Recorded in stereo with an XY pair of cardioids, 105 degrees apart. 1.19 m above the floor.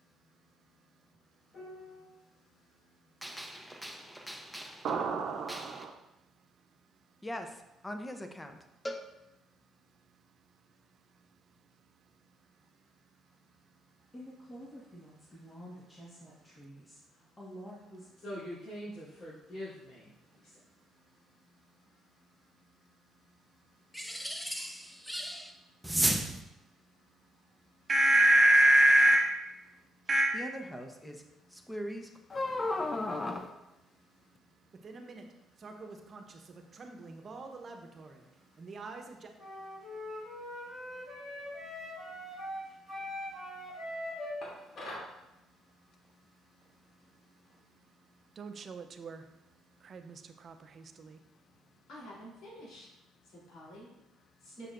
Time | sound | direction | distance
1.5 | a piano | 60° left | 3.5 m
3.2 | a gunshot | straight ahead | 0.8 m
4.8 | an explosion | 60° right | 0.8 m
7.2 | a woman speaking | 15° left | 0.7 m
8.8 | a cowbell | 20° left | 0.6 m
14.1 | a woman speaking | 20° left | 1.6 m
18.2 | a woman speaking | 60° left | 3.5 m
23.9 | a bird | 5° left | 0.6 m
25.8 | a whoosh | 5° right | 0.7 m
27.9 | an alarm | 30° right | 1.6 m
30.3 | a woman speaking | 10° left | 0.9 m
32.3 | a squeak | 25° left | 0.5 m
34.7 | a man speaking | 40° right | 1.0 m
39.4 | a flute | 35° left | 3.5 m
44.4 | dishes clattering | 55° left | 2.5 m
48.4 | a woman speaking | 45° right | 0.6 m
51.9 | a woman speaking | 70° left | 3.5 m